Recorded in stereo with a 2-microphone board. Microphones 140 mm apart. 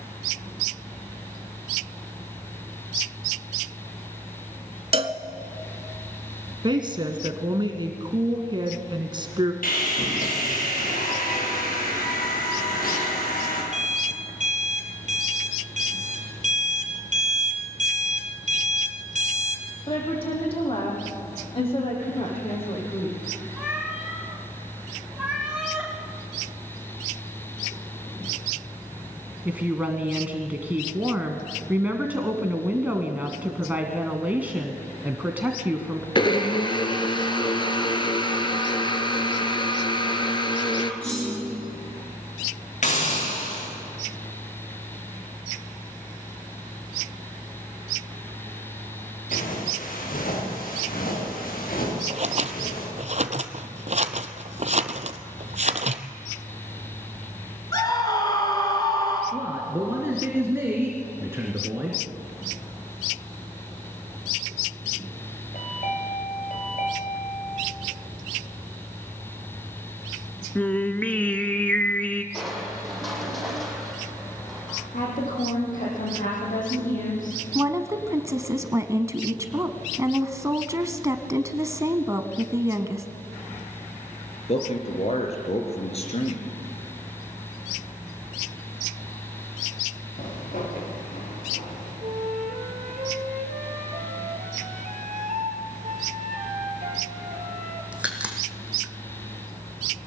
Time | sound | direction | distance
4.9 | a cowbell | 45° right (ahead or behind) | 0.9 m
6.6 | a woman speaking | 35° right (ahead or behind) | 1.7 m
9.6 | sawing | 90° left | 8.5 m
13.7 | an alarm clock | 60° right (ahead or behind) | 2.5 m
19.9 | a woman speaking | 40° left (ahead or behind) | 7 m
23.6 | a cat meowing | 5° right (ahead or behind) | 7 m
29.4 | a woman speaking | 10° right (ahead or behind) | 1.6 m
36.1 | a blender | 35° left (ahead or behind) | 1.7 m
41.0 | a clunk | 10° left (ahead or behind) | 8 m
42.8 | a hiss | 60° left (ahead or behind) | 9.5 m
49.3 | footsteps | 70° left (ahead or behind) | 7 m
52.1 | scissors | 55° right (ahead or behind) | 0.8 m
57.7 | a scream | 30° left (ahead or behind) | 3 m
59.3 | a man speaking | 15° right (ahead or behind) | 2.5 m
65.5 | a chime | 65° left (ahead or behind) | 3 m
70.5 | singing | 10° left (ahead or behind) | 0.9 m
72.3 | crushing | centre (ahead or behind) | 4 m
74.9 | a woman speaking | 70° left (ahead or behind) | 7.5 m
77.5 | a woman speaking | 20° right (ahead or behind) | 1.0 m
84.5 | a man speaking | 50° left (ahead or behind) | 3 m
90.2 | a zipper | 75° left (ahead or behind) | 10 m
92.0 | a flute | 60° right (ahead or behind) | 3.5 m
97.9 | a crack | 10° right (ahead or behind) | 2.5 m